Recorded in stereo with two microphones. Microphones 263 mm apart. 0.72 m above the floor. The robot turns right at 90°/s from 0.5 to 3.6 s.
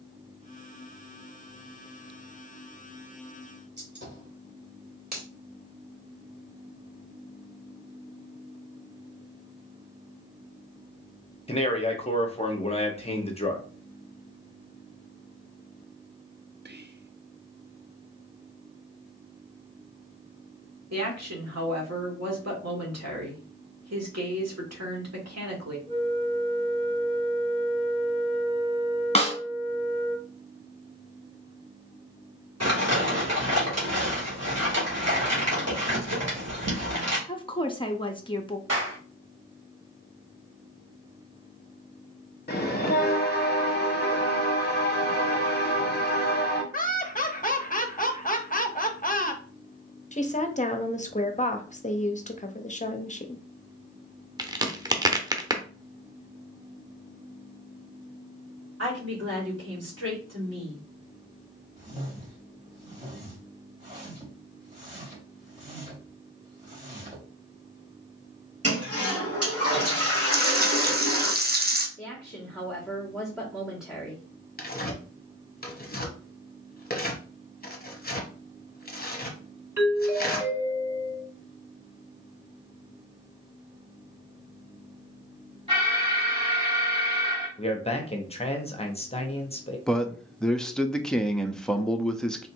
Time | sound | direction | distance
3.8 | a gunshot | 40° right (ahead or behind) | 1.8 m
5.1 | a finger snap | 35° right (ahead or behind) | 2 m
11.5 | a man speaking | 25° left (ahead or behind) | 1.0 m
16.6 | whispering | 40° right (ahead or behind) | 0.6 m
20.9 | a woman speaking | 75° right (ahead or behind) | 1.6 m
25.9 | a flute | 20° right (ahead or behind) | 1.1 m
29.1 | a snare drum | 25° left (ahead or behind) | 0.8 m
32.6 | crumpling | 70° right (ahead or behind) | 2 m
37.3 | a woman speaking | 20° left (ahead or behind) | 0.5 m
38.7 | a clap | 65° right (ahead or behind) | 2.5 m
42.5 | a bell | 35° left (ahead or behind) | 0.9 m
46.7 | laughter | 30° left (ahead or behind) | 0.8 m
50.1 | a woman speaking | 30° left (ahead or behind) | 0.6 m
54.4 | a crack | 15° right (ahead or behind) | 0.6 m
58.8 | a woman speaking | 65° right (ahead or behind) | 3 m
61.8 | a whoosh | 30° right (ahead or behind) | 2.5 m
68.6 | a toilet flushing | 65° right (ahead or behind) | 2.5 m
70.3 | frying | 35° right (ahead or behind) | 0.8 m
72.0 | a woman speaking | centre (ahead or behind) | 1.5 m
74.6 | tearing paper | 35° left (ahead or behind) | 0.9 m
79.8 | a doorbell | 10° right (ahead or behind) | 2 m
85.7 | an alarm | 20° right (ahead or behind) | 2.5 m
87.6 | a man speaking | 25° left (ahead or behind) | 0.8 m
89.9 | a man speaking | centre (ahead or behind) | 0.5 m